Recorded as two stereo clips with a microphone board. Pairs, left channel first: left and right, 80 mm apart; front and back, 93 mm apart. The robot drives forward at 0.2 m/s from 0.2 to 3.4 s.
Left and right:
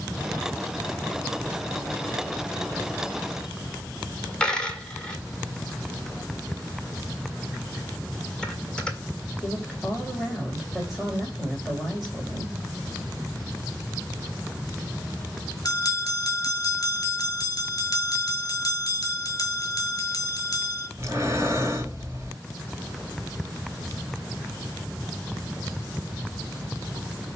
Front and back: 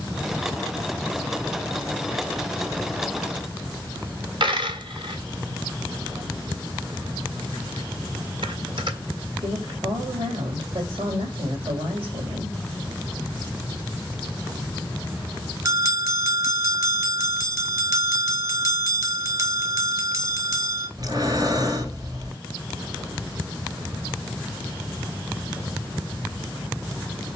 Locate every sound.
4.4 s a dropped coin: 170° left, 1.7 m
9.4 s a woman speaking: 175° right, 3 m
15.7 s a bell: 130° left, 2.0 m
21.0 s breathing: 140° right, 1.9 m